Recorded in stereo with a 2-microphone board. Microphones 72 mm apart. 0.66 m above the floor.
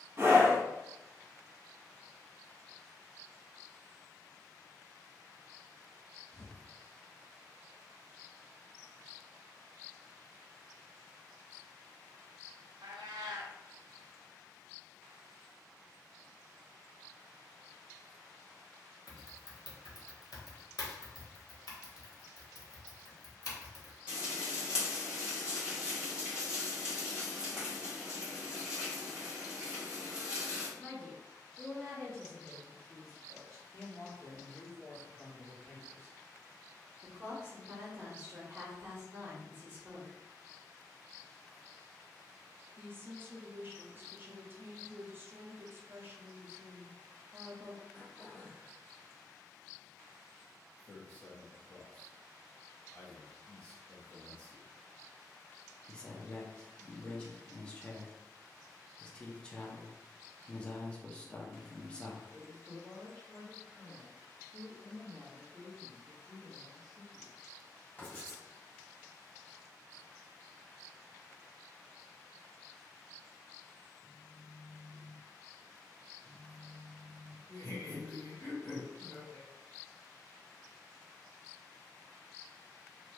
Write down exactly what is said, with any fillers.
These sensory wishes, which are attained through a distorted expression of the dream, are above thirty-seven across, island east of Valencia. He sat erect and rigid in his chair. His teeth chattered, and his eyes were starting from himself. It is the large hearted power who in the matter waiting for freedom and secrets.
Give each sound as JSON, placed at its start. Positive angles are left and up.
{"t": 0.2, "sound": "a scream", "side_deg": -40, "distance_m": 1.0}
{"t": 6.3, "sound": "an explosion", "side_deg": 60, "distance_m": 1.2}
{"t": 12.8, "sound": "a cat meowing", "side_deg": -80, "distance_m": 0.6}
{"t": 19.1, "sound": "typing on a keyboard", "side_deg": 65, "distance_m": 0.9}
{"t": 24.1, "sound": "frying", "side_deg": -15, "distance_m": 1.2}
{"t": 30.8, "sound": "a woman speaking", "side_deg": 20, "distance_m": 0.7}
{"t": 33.7, "sound": "a woman speaking", "side_deg": 35, "distance_m": 1.1}
{"t": 37.0, "sound": "a woman speaking", "side_deg": -30, "distance_m": 0.9}
{"t": 42.8, "sound": "a woman speaking", "side_deg": -35, "distance_m": 0.6}
{"t": 47.9, "sound": "throat clearing", "side_deg": 25, "distance_m": 0.7}
{"t": 50.8, "sound": "a man speaking", "side_deg": 25, "distance_m": 0.7}
{"t": 55.9, "sound": "a man speaking", "side_deg": 15, "distance_m": 0.6}
{"t": 62.3, "sound": "a woman speaking", "side_deg": 10, "distance_m": 1.1}
{"t": 68.0, "sound": "writing", "side_deg": 25, "distance_m": 1.7}
{"t": 74.0, "sound": "a phone buzzing", "side_deg": -5, "distance_m": 1.3}
{"t": 77.5, "sound": "laughter", "side_deg": 35, "distance_m": 1.5}